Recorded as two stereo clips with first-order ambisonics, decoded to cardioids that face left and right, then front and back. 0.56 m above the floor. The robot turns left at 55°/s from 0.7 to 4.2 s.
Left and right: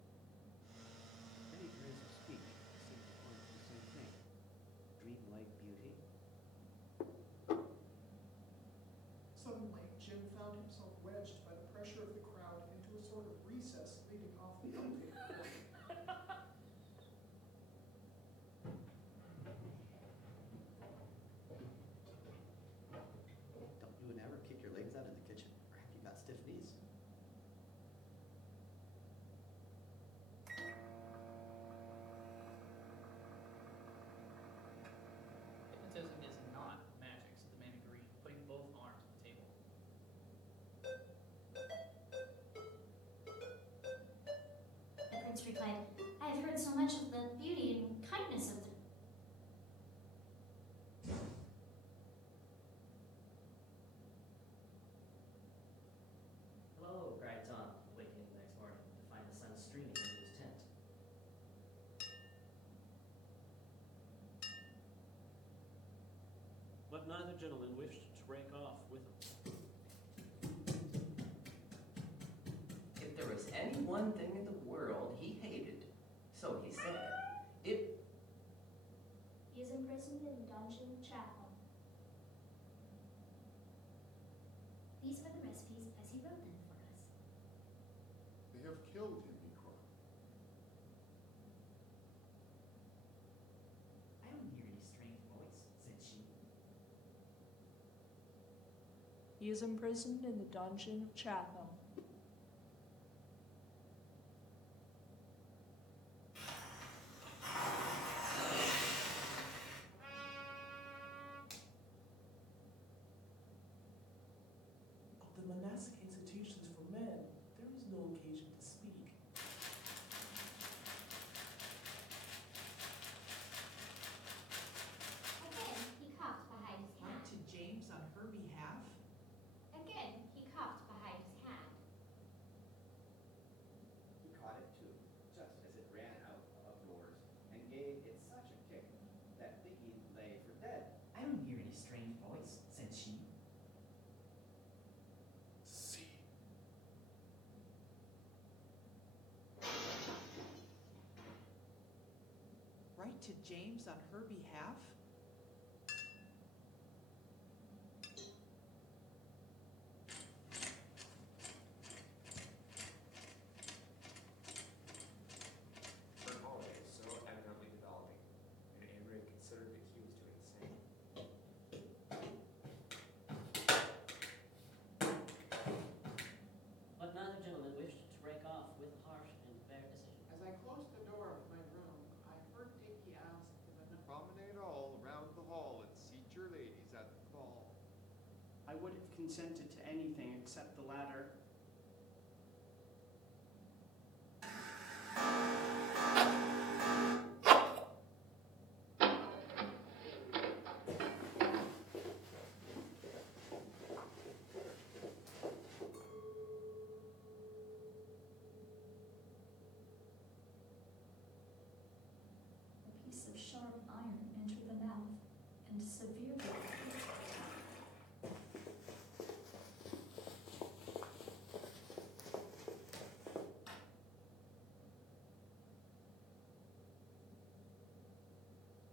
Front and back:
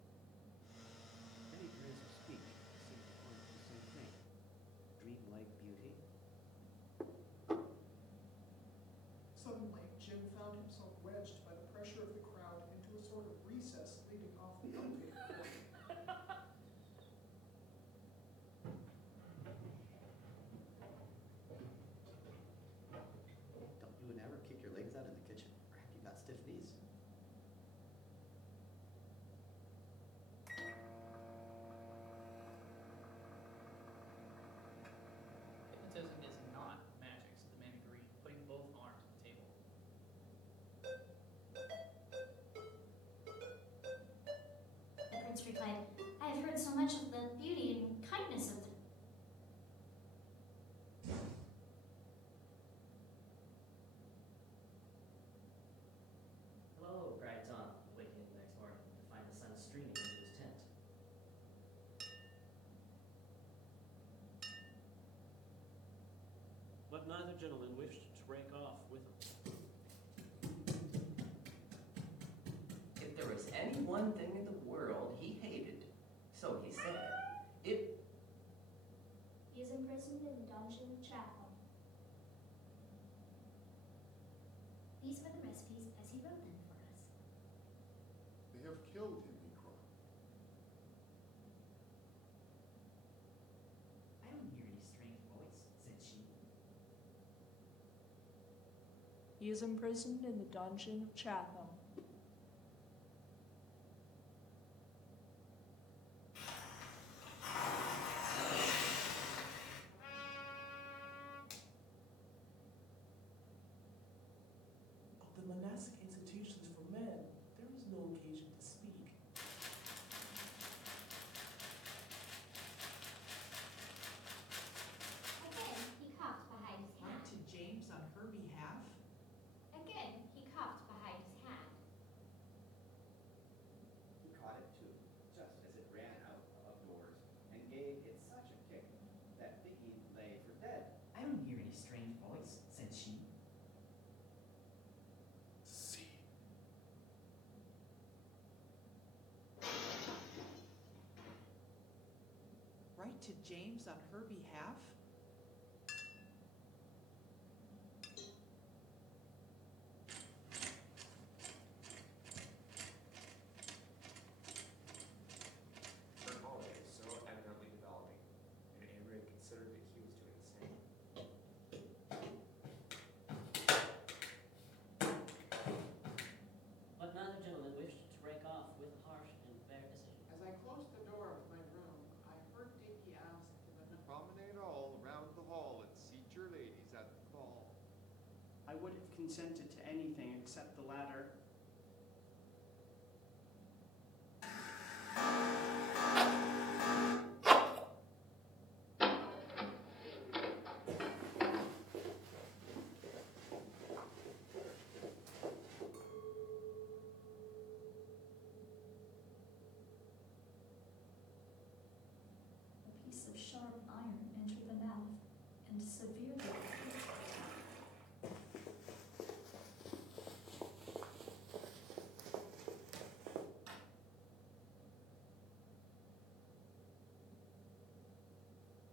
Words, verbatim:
Many turns of speech seem to point to the same thing. Dreamlike beauty. Suddenly, Jim found himself wedged by the pressure of the crowd into a sort of recess leading off the elevator. Don't you never kick your legs out in the kitchen, or have you got stiff knees? Hypnotism is not magic, said the man in green, putting both arms on the table. The prince replied, I have heard so much of the beauty and kindness of the... Hello, cried Tom, awakening the next morning to find the sun streaming into his tent. But neither gentleman wished to break off with him. If there was any one thing in the world he hated, so he said, it... He is imprisoned in the dungeon chapel. These were the recipes as he wrote them for us. They have killed him, he cried. I don't hear any strange voice, said she. He is imprisoned in the dungeon of Chatham. The monastic institutions for men, there is no occasion to speak. Again, he coughed behind his hand. What, to James on her behalf? Again, he coughed behind his hand. He caught it too, just as it ran out of doors, and gave it such a kick that Vicky lay for dead. I don't hear any strange voice, said she. See. Write to James on her behalf? Her holiday is so evidently developing, and Avery considered that he was doing the same. But neither gentleman wished to break off with a harsh and fair decision. As I closed the door of my room, I heard Dickie ask to the... Promenade all around the hall and seat your ladies at the ball. I would have consented to anything except the latter. Of sharp iron entered the mouth and severely hurt.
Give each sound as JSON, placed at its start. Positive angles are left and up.
{"t": 1.5, "sound": "a man speaking", "azimuth_deg": 180, "distance_m": 0.7}
{"t": 7.0, "sound": "dishes clattering", "azimuth_deg": 100, "distance_m": 0.7}
{"t": 9.4, "sound": "a woman speaking", "azimuth_deg": -20, "distance_m": 4.0}
{"t": 14.6, "sound": "laughter", "azimuth_deg": -170, "distance_m": 0.9}
{"t": 18.6, "sound": "footsteps", "azimuth_deg": 160, "distance_m": 2.0}
{"t": 23.8, "sound": "a man speaking", "azimuth_deg": 85, "distance_m": 1.1}
{"t": 30.5, "sound": "a microwave", "azimuth_deg": -95, "distance_m": 0.7}
{"t": 35.7, "sound": "a man speaking", "azimuth_deg": -140, "distance_m": 1.9}
{"t": 40.8, "sound": "a ringtone", "azimuth_deg": 160, "distance_m": 5.0}
{"t": 45.1, "sound": "a woman speaking", "azimuth_deg": 20, "distance_m": 4.0}
{"t": 51.0, "sound": "an explosion", "azimuth_deg": -175, "distance_m": 4.0}
{"t": 56.8, "sound": "a man speaking", "azimuth_deg": 155, "distance_m": 2.5}
{"t": 60.0, "sound": "a clink", "azimuth_deg": 115, "distance_m": 1.2}
{"t": 66.9, "sound": "a man speaking", "azimuth_deg": -175, "distance_m": 1.1}
{"t": 69.2, "sound": "tape being pulled", "azimuth_deg": 165, "distance_m": 5.0}
{"t": 73.0, "sound": "a woman speaking", "azimuth_deg": 175, "distance_m": 2.5}
{"t": 76.7, "sound": "a cat meowing", "azimuth_deg": 155, "distance_m": 5.0}
{"t": 79.5, "sound": "a woman speaking", "azimuth_deg": 175, "distance_m": 5.5}
{"t": 85.0, "sound": "a woman speaking", "azimuth_deg": 20, "distance_m": 3.5}
{"t": 88.5, "sound": "a man speaking", "azimuth_deg": 90, "distance_m": 1.0}
{"t": 94.2, "sound": "a man speaking", "azimuth_deg": 50, "distance_m": 1.4}
{"t": 99.4, "sound": "a woman speaking", "azimuth_deg": 50, "distance_m": 0.6}
{"t": 102.0, "sound": "a whoosh", "azimuth_deg": 70, "distance_m": 0.6}
{"t": 106.3, "sound": "a hiss", "azimuth_deg": 20, "distance_m": 3.0}
{"t": 109.9, "sound": "a trumpet", "azimuth_deg": -5, "distance_m": 2.5}
{"t": 111.5, "sound": "a finger snap", "azimuth_deg": 15, "distance_m": 1.6}
{"t": 115.2, "sound": "a woman speaking", "azimuth_deg": 180, "distance_m": 2.5}
{"t": 119.3, "sound": "a rattle", "azimuth_deg": 70, "distance_m": 1.4}
{"t": 125.4, "sound": "a woman speaking", "azimuth_deg": -160, "distance_m": 3.5}
{"t": 127.0, "sound": "a woman speaking", "azimuth_deg": -45, "distance_m": 2.5}
{"t": 129.7, "sound": "a woman speaking", "azimuth_deg": 5, "distance_m": 3.0}
{"t": 134.2, "sound": "a man speaking", "azimuth_deg": -165, "distance_m": 3.5}
{"t": 141.1, "sound": "a man speaking", "azimuth_deg": -30, "distance_m": 3.0}
{"t": 145.7, "sound": "whispering", "azimuth_deg": 5, "distance_m": 1.1}
{"t": 149.6, "sound": "breaking glass", "azimuth_deg": 25, "distance_m": 3.0}
{"t": 153.0, "sound": "a woman speaking", "azimuth_deg": 100, "distance_m": 0.7}
{"t": 155.9, "sound": "a clink", "azimuth_deg": 55, "distance_m": 1.1}
{"t": 158.2, "sound": "a cowbell", "azimuth_deg": 15, "distance_m": 2.5}
{"t": 160.1, "sound": "a squeak", "azimuth_deg": 155, "distance_m": 0.8}
{"t": 166.2, "sound": "a man speaking", "azimuth_deg": 115, "distance_m": 2.5}
{"t": 170.6, "sound": "footsteps", "azimuth_deg": 165, "distance_m": 4.0}
{"t": 172.1, "sound": "a clap", "azimuth_deg": 25, "distance_m": 2.5}
{"t": 177.0, "sound": "a man speaking", "azimuth_deg": -165, "distance_m": 3.0}
{"t": 180.3, "sound": "a woman speaking", "azimuth_deg": -10, "distance_m": 4.0}
{"t": 184.1, "sound": "a woman speaking", "azimuth_deg": 160, "distance_m": 1.0}
{"t": 188.7, "sound": "a man speaking", "azimuth_deg": 10, "distance_m": 1.4}
{"t": 194.4, "sound": "a chime", "azimuth_deg": -30, "distance_m": 3.0}
{"t": 196.2, "sound": "a zipper", "azimuth_deg": -105, "distance_m": 0.8}
{"t": 199.0, "sound": "a door slam", "azimuth_deg": -85, "distance_m": 1.0}
{"t": 200.9, "sound": "running footsteps", "azimuth_deg": 140, "distance_m": 1.7}
{"t": 205.9, "sound": "a clink", "azimuth_deg": 165, "distance_m": 2.5}
{"t": 212.8, "sound": "a woman speaking", "azimuth_deg": -15, "distance_m": 3.0}
{"t": 216.4, "sound": "a splash", "azimuth_deg": 145, "distance_m": 2.0}
{"t": 218.2, "sound": "running footsteps", "azimuth_deg": 30, "distance_m": 1.8}
{"t": 223.7, "sound": "a drawer", "azimuth_deg": 150, "distance_m": 5.0}